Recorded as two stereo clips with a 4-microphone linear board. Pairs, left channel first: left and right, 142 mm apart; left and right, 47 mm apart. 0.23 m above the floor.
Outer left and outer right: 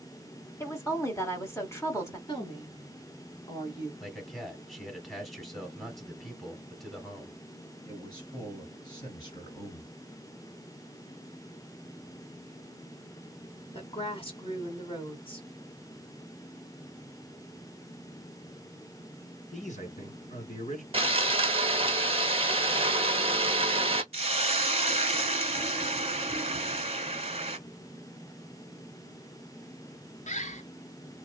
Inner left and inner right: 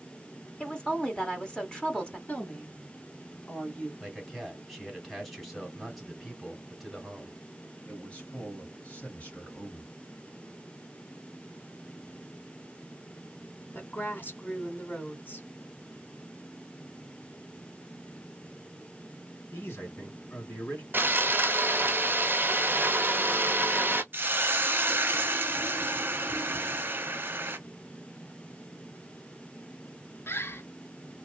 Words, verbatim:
It was only that I was so troubled by... Tell me, are you... Like a cat, she had attached herself not to the people, but to the home. It was full of sinister odor. But grass grew in the roads. These, I think, are the original.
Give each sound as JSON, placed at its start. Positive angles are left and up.
{"t": 0.6, "sound": "a woman speaking", "side_deg": 20, "distance_m": 1.6}
{"t": 2.3, "sound": "a woman speaking", "side_deg": 30, "distance_m": 2.0}
{"t": 4.0, "sound": "a man speaking", "side_deg": 0, "distance_m": 1.8}
{"t": 7.8, "sound": "a man speaking", "side_deg": 25, "distance_m": 3.0}
{"t": 13.7, "sound": "a woman speaking", "side_deg": 40, "distance_m": 1.3}
{"t": 19.5, "sound": "a man speaking", "side_deg": 55, "distance_m": 2.5}
{"t": 20.9, "sound": "sawing", "side_deg": -45, "distance_m": 0.8}
{"t": 24.1, "sound": "a hiss", "side_deg": -45, "distance_m": 1.0}
{"t": 30.3, "sound": "a bird", "side_deg": 60, "distance_m": 0.6}